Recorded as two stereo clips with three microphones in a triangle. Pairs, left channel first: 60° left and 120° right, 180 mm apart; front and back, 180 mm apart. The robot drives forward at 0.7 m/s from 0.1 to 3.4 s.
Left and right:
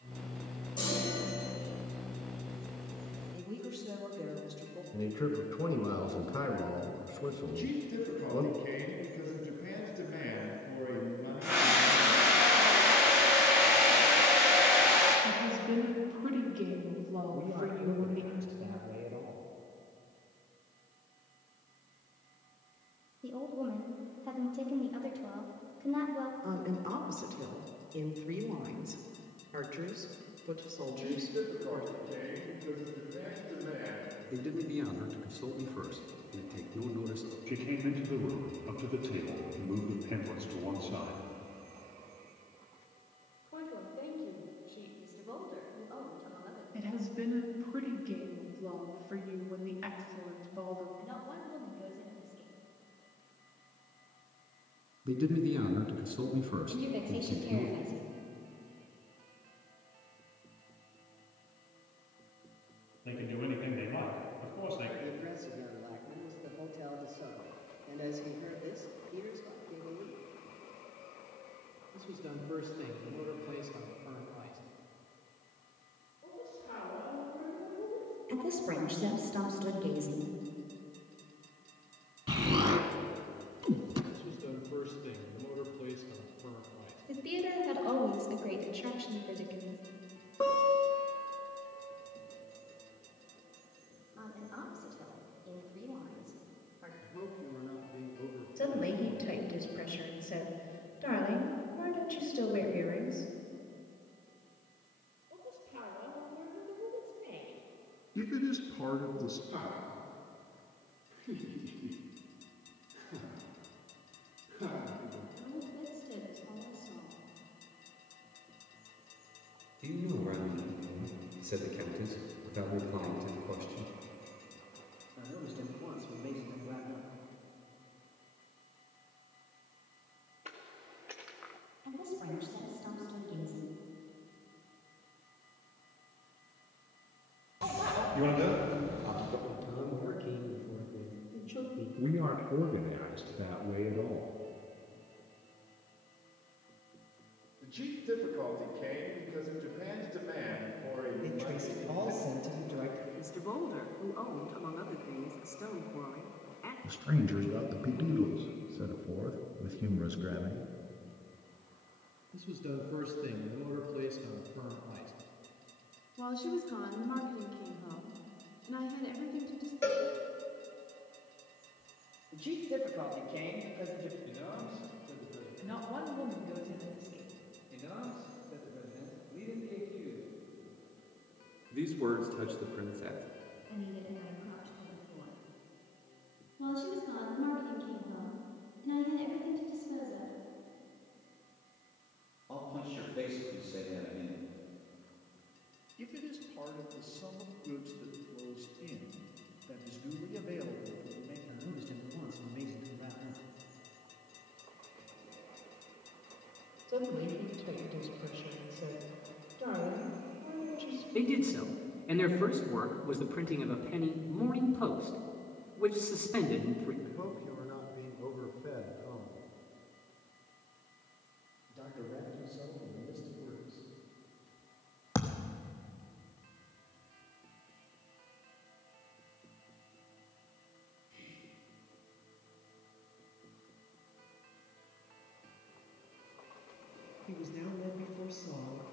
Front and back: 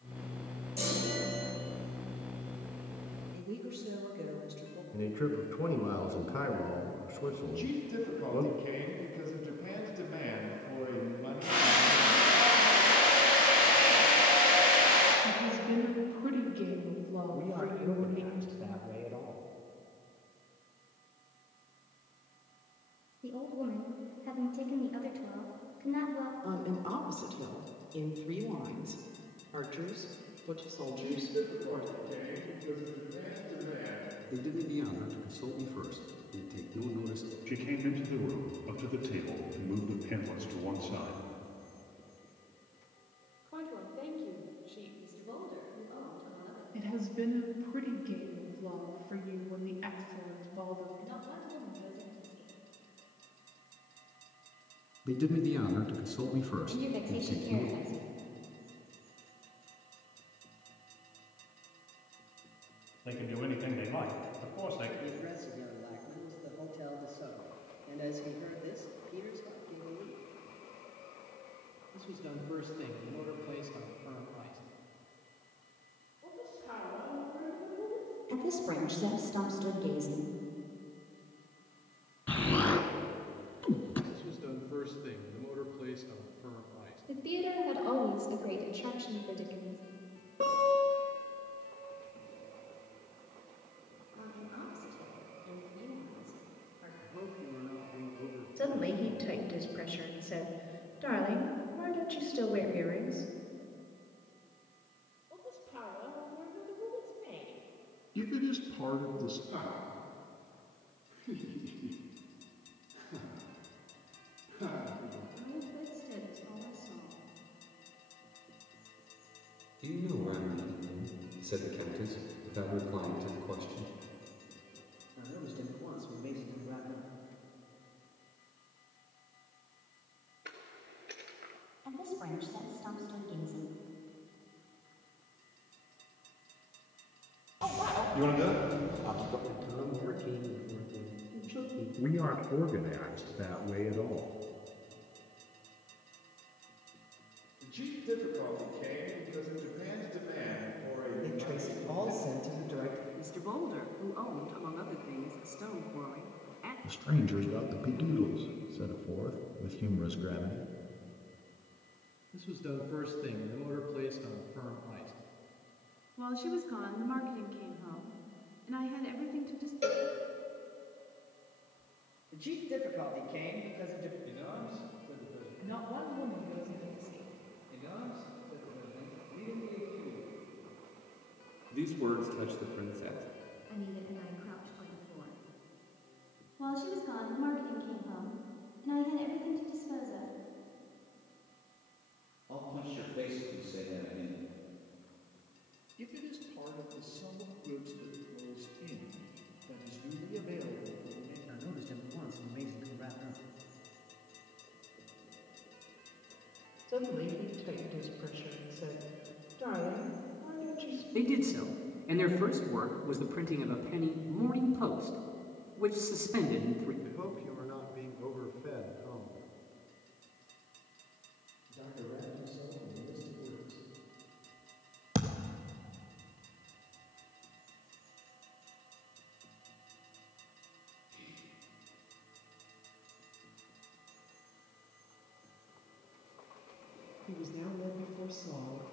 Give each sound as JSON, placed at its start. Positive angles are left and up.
{"t": 0.8, "sound": "a chime", "azimuth_deg": 125, "distance_m": 4.5}
{"t": 3.3, "sound": "a woman speaking", "azimuth_deg": 170, "distance_m": 3.0}
{"t": 4.9, "sound": "a man speaking", "azimuth_deg": 45, "distance_m": 1.1}
{"t": 7.5, "sound": "a man speaking", "azimuth_deg": 70, "distance_m": 3.0}
{"t": 11.4, "sound": "a scream", "azimuth_deg": 170, "distance_m": 1.7}
{"t": 15.2, "sound": "a woman speaking", "azimuth_deg": -160, "distance_m": 4.0}
{"t": 17.3, "sound": "a man speaking", "azimuth_deg": -105, "distance_m": 4.0}
{"t": 23.2, "sound": "a woman speaking", "azimuth_deg": 175, "distance_m": 3.0}
{"t": 26.4, "sound": "a woman speaking", "azimuth_deg": -135, "distance_m": 2.0}
{"t": 30.9, "sound": "a man speaking", "azimuth_deg": -175, "distance_m": 5.0}
{"t": 34.3, "sound": "a man speaking", "azimuth_deg": 175, "distance_m": 1.7}
{"t": 37.5, "sound": "a man speaking", "azimuth_deg": -170, "distance_m": 3.0}
{"t": 43.5, "sound": "a woman speaking", "azimuth_deg": 90, "distance_m": 3.5}
{"t": 45.0, "sound": "a woman speaking", "azimuth_deg": 170, "distance_m": 5.5}
{"t": 46.7, "sound": "a woman speaking", "azimuth_deg": 175, "distance_m": 2.5}
{"t": 51.0, "sound": "a woman speaking", "azimuth_deg": 150, "distance_m": 4.0}
{"t": 55.0, "sound": "a man speaking", "azimuth_deg": -95, "distance_m": 1.8}
{"t": 56.7, "sound": "a woman speaking", "azimuth_deg": -155, "distance_m": 4.0}
{"t": 63.0, "sound": "a man speaking", "azimuth_deg": 75, "distance_m": 3.5}
{"t": 65.0, "sound": "a man speaking", "azimuth_deg": -150, "distance_m": 2.0}
{"t": 71.9, "sound": "a man speaking", "azimuth_deg": -150, "distance_m": 3.0}
{"t": 76.2, "sound": "a woman speaking", "azimuth_deg": 95, "distance_m": 5.5}
{"t": 78.3, "sound": "a woman speaking", "azimuth_deg": -130, "distance_m": 3.0}
{"t": 82.3, "sound": "an explosion", "azimuth_deg": -75, "distance_m": 1.0}
{"t": 84.1, "sound": "a man speaking", "azimuth_deg": 95, "distance_m": 2.0}
{"t": 87.1, "sound": "a woman speaking", "azimuth_deg": -125, "distance_m": 2.5}
{"t": 90.4, "sound": "a guitar", "azimuth_deg": 135, "distance_m": 5.0}
{"t": 94.2, "sound": "a woman speaking", "azimuth_deg": 175, "distance_m": 4.5}
{"t": 97.0, "sound": "a man speaking", "azimuth_deg": 110, "distance_m": 2.0}
{"t": 98.6, "sound": "a woman speaking", "azimuth_deg": 80, "distance_m": 2.5}
{"t": 105.3, "sound": "a woman speaking", "azimuth_deg": -110, "distance_m": 4.5}
{"t": 108.2, "sound": "a man speaking", "azimuth_deg": 20, "distance_m": 1.4}
{"t": 109.5, "sound": "laughter", "azimuth_deg": -150, "distance_m": 1.9}
{"t": 115.4, "sound": "a woman speaking", "azimuth_deg": 110, "distance_m": 2.5}
{"t": 119.8, "sound": "a man speaking", "azimuth_deg": -130, "distance_m": 2.5}
{"t": 125.2, "sound": "a man speaking", "azimuth_deg": -175, "distance_m": 4.0}
{"t": 130.4, "sound": "footsteps", "azimuth_deg": -170, "distance_m": 2.0}
{"t": 131.8, "sound": "a woman speaking", "azimuth_deg": -120, "distance_m": 4.5}
{"t": 137.6, "sound": "a bicycle bell", "azimuth_deg": -135, "distance_m": 3.5}
{"t": 139.5, "sound": "a man speaking", "azimuth_deg": 100, "distance_m": 3.0}
{"t": 142.0, "sound": "a man speaking", "azimuth_deg": -85, "distance_m": 1.6}
{"t": 147.6, "sound": "a man speaking", "azimuth_deg": 175, "distance_m": 6.0}
{"t": 151.2, "sound": "a man speaking", "azimuth_deg": -130, "distance_m": 4.0}
{"t": 153.2, "sound": "a woman speaking", "azimuth_deg": 115, "distance_m": 1.1}
{"t": 156.8, "sound": "a man speaking", "azimuth_deg": -95, "distance_m": 1.2}
{"t": 162.3, "sound": "a man speaking", "azimuth_deg": -105, "distance_m": 2.5}
{"t": 166.2, "sound": "a woman speaking", "azimuth_deg": 105, "distance_m": 1.6}
{"t": 169.8, "sound": "a cowbell", "azimuth_deg": 135, "distance_m": 3.0}
{"t": 172.3, "sound": "a man speaking", "azimuth_deg": -175, "distance_m": 2.5}
{"t": 174.2, "sound": "a man speaking", "azimuth_deg": 120, "distance_m": 4.0}
{"t": 175.6, "sound": "a woman speaking", "azimuth_deg": 160, "distance_m": 3.0}
{"t": 177.7, "sound": "a man speaking", "azimuth_deg": 150, "distance_m": 3.0}
{"t": 181.7, "sound": "a man speaking", "azimuth_deg": -160, "distance_m": 1.8}
{"t": 183.7, "sound": "a woman speaking", "azimuth_deg": 75, "distance_m": 2.0}
{"t": 186.6, "sound": "a woman speaking", "azimuth_deg": 70, "distance_m": 4.5}
{"t": 192.5, "sound": "a man speaking", "azimuth_deg": 145, "distance_m": 4.5}
{"t": 196.0, "sound": "a man speaking", "azimuth_deg": 150, "distance_m": 3.0}
{"t": 201.5, "sound": "a man speaking", "azimuth_deg": -110, "distance_m": 1.9}
{"t": 206.9, "sound": "a woman speaking", "azimuth_deg": -140, "distance_m": 5.0}
{"t": 211.1, "sound": "a man speaking", "azimuth_deg": 130, "distance_m": 1.4}
{"t": 217.0, "sound": "a man speaking", "azimuth_deg": 90, "distance_m": 1.5}
{"t": 221.7, "sound": "a man speaking", "azimuth_deg": 150, "distance_m": 6.0}
{"t": 225.2, "sound": "a thud", "azimuth_deg": 135, "distance_m": 1.0}
{"t": 231.1, "sound": "whispering", "azimuth_deg": -125, "distance_m": 1.9}
{"t": 237.3, "sound": "a woman speaking", "azimuth_deg": 60, "distance_m": 3.0}